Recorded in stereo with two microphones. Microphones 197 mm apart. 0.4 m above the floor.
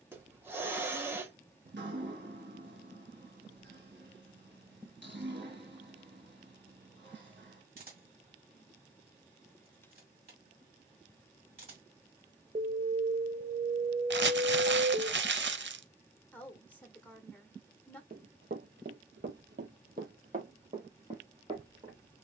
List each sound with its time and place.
0.1 s a hiss: 10° right (ahead or behind), 0.9 m
1.6 s dripping: 65° right (ahead or behind), 1.3 m
7.8 s a camera shutter: 50° right (ahead or behind), 2.5 m
12.6 s an alarm: 40° right (ahead or behind), 0.8 m
14.1 s crumpling: 70° right (ahead or behind), 0.5 m
16.3 s a woman speaking: 5° left (ahead or behind), 1.0 m
18.1 s running footsteps: 50° right (ahead or behind), 0.9 m; by 22.0 s 25° right (ahead or behind), 1.7 m